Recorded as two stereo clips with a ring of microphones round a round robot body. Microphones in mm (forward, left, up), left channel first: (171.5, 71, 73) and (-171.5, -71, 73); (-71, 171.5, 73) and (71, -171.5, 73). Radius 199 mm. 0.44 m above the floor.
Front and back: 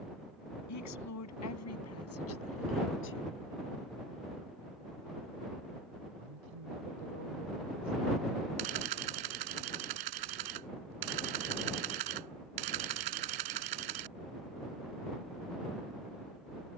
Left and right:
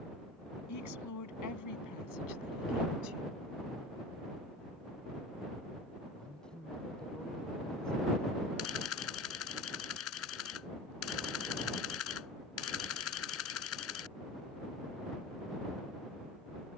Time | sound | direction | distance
0.7 | a woman speaking | 65° left | ?
6.1 | a man speaking | 160° right | ?
8.6 | a camera shutter | 170° left | ?